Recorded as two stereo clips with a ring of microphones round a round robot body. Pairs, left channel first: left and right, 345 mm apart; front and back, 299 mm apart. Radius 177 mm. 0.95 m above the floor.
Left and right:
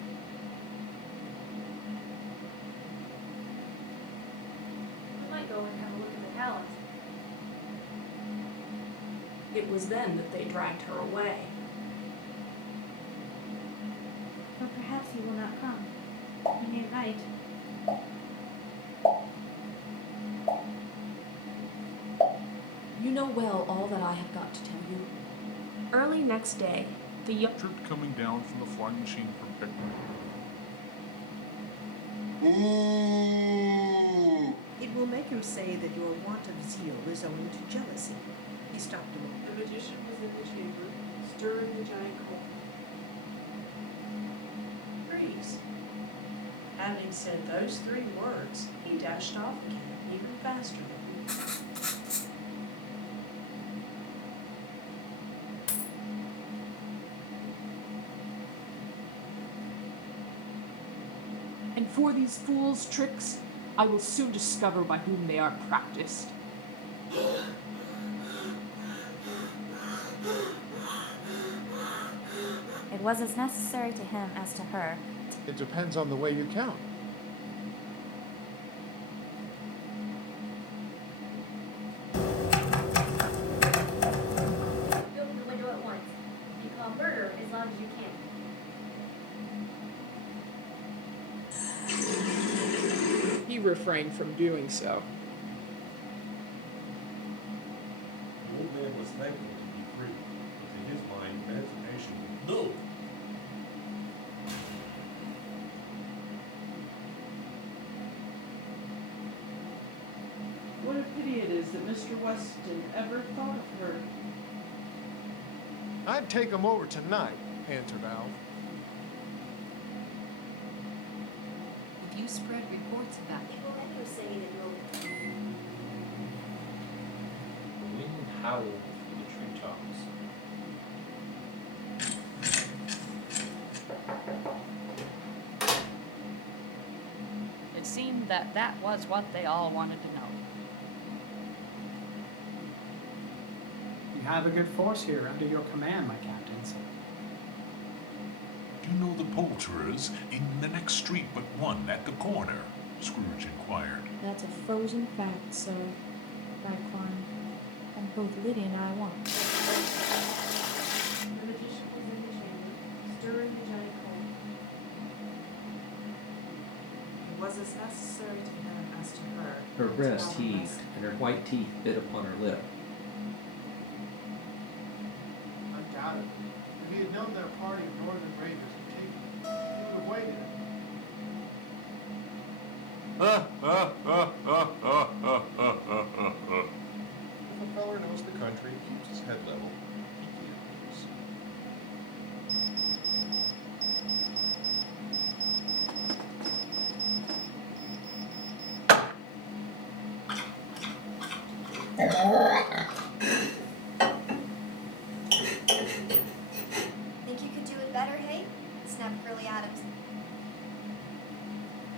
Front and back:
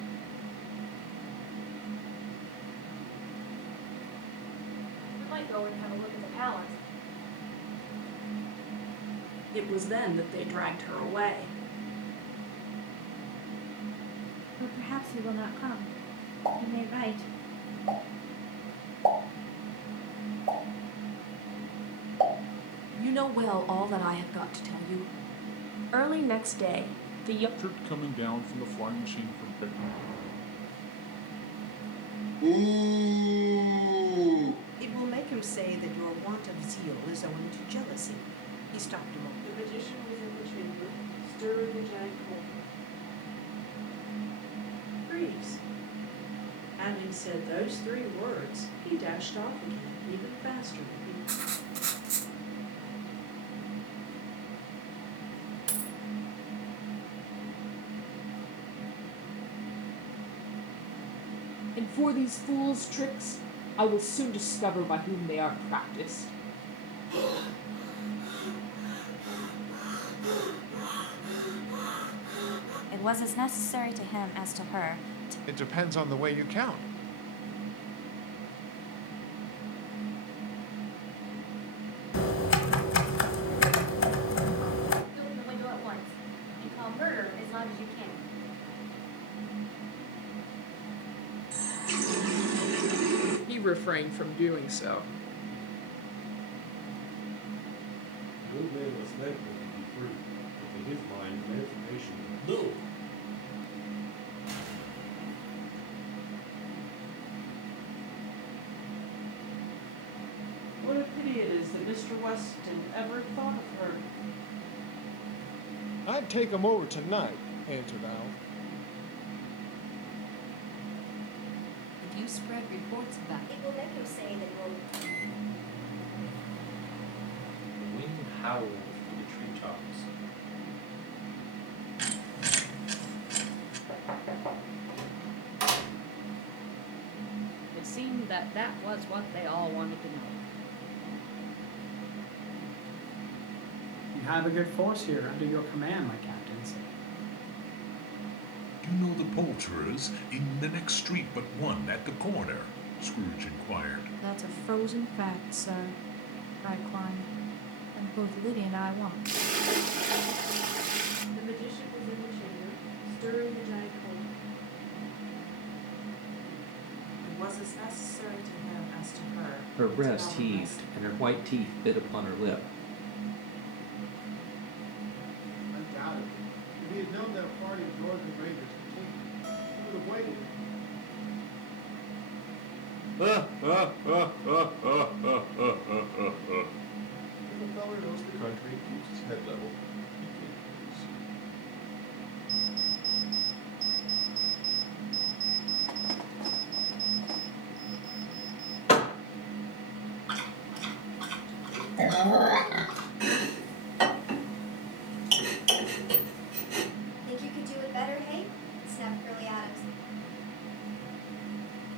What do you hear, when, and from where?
5.2 s a woman speaking: 150° right, 4 m
9.5 s a woman speaking: 130° left, 3 m
14.6 s a woman speaking: 145° left, 1.3 m
16.4 s a pop: 165° left, 3 m
23.0 s a woman speaking: 165° left, 1.7 m
25.9 s a woman speaking: 140° right, 1.0 m
27.6 s a man speaking: 70° left, 0.6 m
29.8 s an explosion: 160° right, 3.5 m
32.4 s a shout: 120° right, 1.1 m
34.8 s a woman speaking: 150° right, 1.5 m
39.4 s a woman speaking: 105° right, 3 m
45.1 s a woman speaking: 120° right, 2.5 m
51.3 s writing: straight behind, 1.4 m
55.7 s a dropped coin: 135° left, 2 m
61.8 s a woman speaking: 70° right, 0.5 m
67.1 s breathing: 145° right, 3 m
72.9 s a woman speaking: 5° left, 0.8 m
75.5 s a woman speaking: 165° right, 0.7 m
82.1 s typing on a keyboard: 40° left, 1.3 m
85.1 s a woman speaking: 155° right, 5.5 m
91.5 s a running tap: 145° left, 1.7 m
93.5 s a woman speaking: 30° right, 0.5 m
98.4 s a man speaking: 110° right, 1.8 m
102.4 s a man speaking: 120° right, 3 m
104.5 s an explosion: 165° right, 3 m
110.8 s a woman speaking: 155° right, 1.5 m
116.1 s a man speaking: 70° left, 0.5 m
122.0 s a woman speaking: 135° right, 1.4 m
123.5 s a woman speaking: 170° left, 4 m
124.9 s a microwave: 155° right, 2 m
127.8 s a man speaking: 165° right, 4.5 m
132.0 s a squeak: 145° left, 1.3 m
133.9 s knocking: straight behind, 3 m
137.7 s a man speaking: 115° right, 0.7 m
144.1 s a man speaking: 130° right, 1.3 m
148.8 s a man speaking: 60° left, 1.1 m
154.2 s a woman speaking: 160° right, 1.2 m
159.2 s a splash: 115° left, 1.0 m
161.3 s a woman speaking: 130° left, 1.8 m
167.2 s a woman speaking: 140° left, 3.5 m
169.8 s a man speaking: 150° left, 1.2 m
175.7 s a man speaking: 125° right, 1.7 m
179.4 s a guitar: 140° left, 2.5 m
183.2 s laughter: 115° right, 0.9 m
187.5 s a man speaking: 90° right, 1.3 m
192.5 s an alarm clock: 140° right, 0.8 m
198.9 s a door slam: 75° right, 0.6 m
200.3 s chewing: straight behind, 2 m
203.2 s chopping: 155° right, 5 m
207.3 s a woman speaking: 110° right, 2.5 m